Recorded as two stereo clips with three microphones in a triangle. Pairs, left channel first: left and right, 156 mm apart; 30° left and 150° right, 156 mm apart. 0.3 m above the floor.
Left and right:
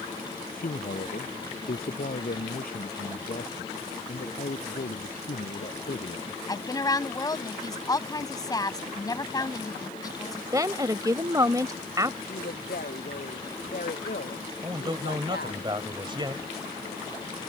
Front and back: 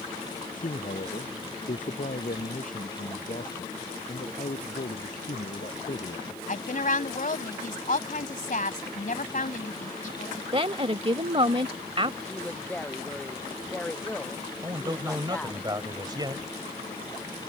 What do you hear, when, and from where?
0.5 s a man speaking: 65° left
6.5 s a woman speaking: 30° left
10.5 s a woman speaking: 140° right
12.3 s a woman speaking: 110° left
14.6 s a man speaking: 115° right